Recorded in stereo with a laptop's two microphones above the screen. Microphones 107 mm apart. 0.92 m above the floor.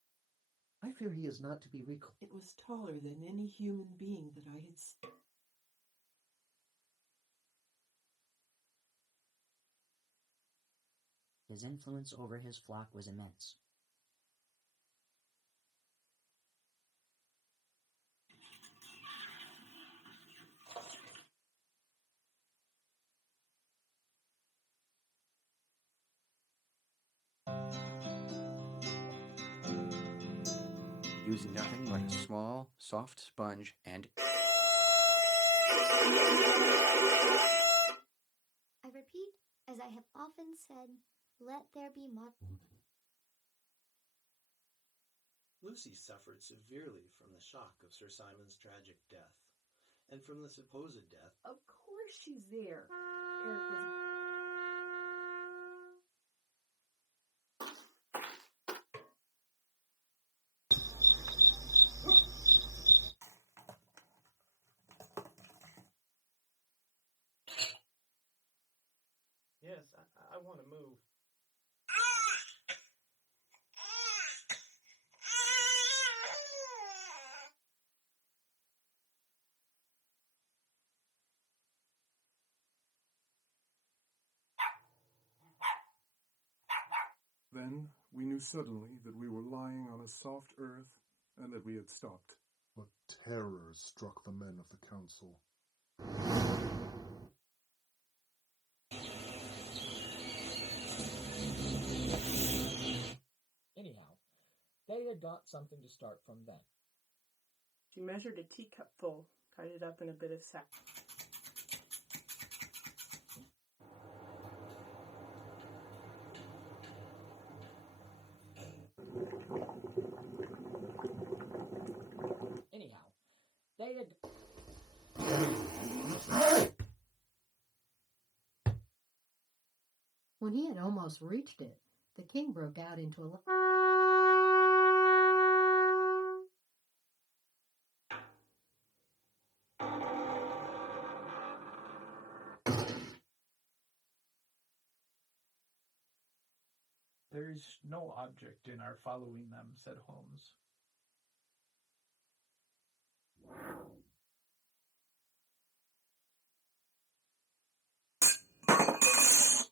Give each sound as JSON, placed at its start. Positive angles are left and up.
{"t": 0.8, "sound": "a man speaking", "side_deg": -15, "distance_m": 0.9}
{"t": 2.2, "sound": "a woman speaking", "side_deg": -70, "distance_m": 2.0}
{"t": 5.0, "sound": "a snare drum", "side_deg": -70, "distance_m": 1.0}
{"t": 11.5, "sound": "a man speaking", "side_deg": -40, "distance_m": 1.0}
{"t": 18.3, "sound": "a sliding door", "side_deg": -80, "distance_m": 2.0}
{"t": 20.7, "sound": "a drawer", "side_deg": -65, "distance_m": 1.3}
{"t": 27.5, "sound": "a guitar", "side_deg": -85, "distance_m": 2.5}
{"t": 31.2, "sound": "a man speaking", "side_deg": 0, "distance_m": 0.5}
{"t": 34.2, "sound": "a violin", "side_deg": -25, "distance_m": 1.1}
{"t": 38.8, "sound": "a woman speaking", "side_deg": -5, "distance_m": 1.5}
{"t": 42.4, "sound": "breathing", "side_deg": 50, "distance_m": 1.0}
{"t": 45.6, "sound": "a man speaking", "side_deg": -70, "distance_m": 2.0}
{"t": 51.4, "sound": "a woman speaking", "side_deg": -25, "distance_m": 2.0}
{"t": 52.9, "sound": "a trumpet", "side_deg": -85, "distance_m": 1.7}
{"t": 57.6, "sound": "footsteps", "side_deg": -45, "distance_m": 1.2}
{"t": 58.9, "sound": "a snare drum", "side_deg": -25, "distance_m": 2.5}
{"t": 60.7, "sound": "a dog barking", "side_deg": -30, "distance_m": 0.8}
{"t": 63.2, "sound": "a rattle", "side_deg": -25, "distance_m": 0.7}
{"t": 67.5, "sound": "a clink", "side_deg": -60, "distance_m": 0.8}
{"t": 69.6, "sound": "a man speaking", "side_deg": -30, "distance_m": 2.5}
{"t": 71.9, "sound": "a baby crying", "side_deg": -80, "distance_m": 3.0}
{"t": 84.6, "sound": "a dog barking", "side_deg": -85, "distance_m": 2.5}
{"t": 87.5, "sound": "a man speaking", "side_deg": -20, "distance_m": 1.1}
{"t": 92.8, "sound": "a man speaking", "side_deg": 40, "distance_m": 0.8}
{"t": 96.0, "sound": "a whoosh", "side_deg": -35, "distance_m": 0.6}
{"t": 98.9, "sound": "a bird", "side_deg": -70, "distance_m": 1.7}
{"t": 102.1, "sound": "a hiss", "side_deg": -75, "distance_m": 1.2}
{"t": 103.8, "sound": "a man speaking", "side_deg": 60, "distance_m": 0.6}
{"t": 107.9, "sound": "a woman speaking", "side_deg": -20, "distance_m": 1.7}
{"t": 110.7, "sound": "scissors", "side_deg": -65, "distance_m": 1.5}
{"t": 113.8, "sound": "a sliding door", "side_deg": -70, "distance_m": 1.5}
{"t": 119.0, "sound": "boiling", "side_deg": -25, "distance_m": 0.8}
{"t": 122.7, "sound": "a man speaking", "side_deg": -55, "distance_m": 1.1}
{"t": 124.2, "sound": "a zipper", "side_deg": -40, "distance_m": 1.3}
{"t": 126.8, "sound": "a thud", "side_deg": -20, "distance_m": 1.8}
{"t": 130.4, "sound": "a woman speaking", "side_deg": -40, "distance_m": 1.5}
{"t": 133.5, "sound": "a trumpet", "side_deg": 35, "distance_m": 0.9}
{"t": 138.1, "sound": "a squeak", "side_deg": -75, "distance_m": 1.3}
{"t": 142.7, "sound": "a gunshot", "side_deg": -35, "distance_m": 0.8}
{"t": 147.3, "sound": "a man speaking", "side_deg": -65, "distance_m": 2.0}
{"t": 153.4, "sound": "a whoosh", "side_deg": -15, "distance_m": 1.3}
{"t": 158.2, "sound": "a clunk", "side_deg": -25, "distance_m": 0.7}